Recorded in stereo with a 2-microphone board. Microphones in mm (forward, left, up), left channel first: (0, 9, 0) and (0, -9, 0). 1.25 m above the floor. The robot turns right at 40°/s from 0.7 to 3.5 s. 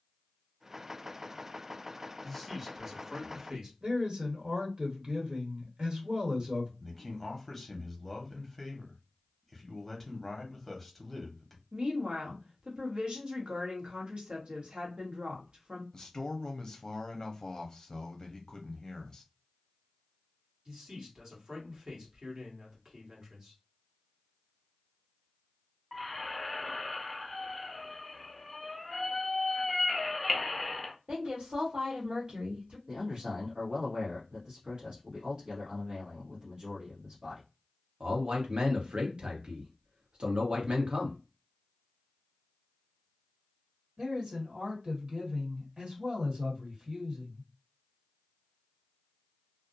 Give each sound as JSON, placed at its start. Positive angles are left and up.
{"t": 2.2, "sound": "a man speaking", "azimuth_deg": 175, "distance_m": 1.0}
{"t": 3.8, "sound": "a man speaking", "side_deg": -55, "distance_m": 1.0}
{"t": 6.8, "sound": "a man speaking", "side_deg": 10, "distance_m": 0.6}
{"t": 11.7, "sound": "a woman speaking", "side_deg": -65, "distance_m": 1.0}
{"t": 15.9, "sound": "a man speaking", "side_deg": 40, "distance_m": 0.6}
{"t": 20.6, "sound": "a man speaking", "side_deg": -40, "distance_m": 1.4}
{"t": 25.9, "sound": "a squeak", "side_deg": 5, "distance_m": 0.6}
{"t": 31.1, "sound": "a woman speaking", "side_deg": -90, "distance_m": 1.0}
{"t": 32.9, "sound": "a man speaking", "side_deg": -60, "distance_m": 1.0}
{"t": 38.0, "sound": "a man speaking", "side_deg": -65, "distance_m": 0.9}
{"t": 44.0, "sound": "a man speaking", "side_deg": -55, "distance_m": 1.6}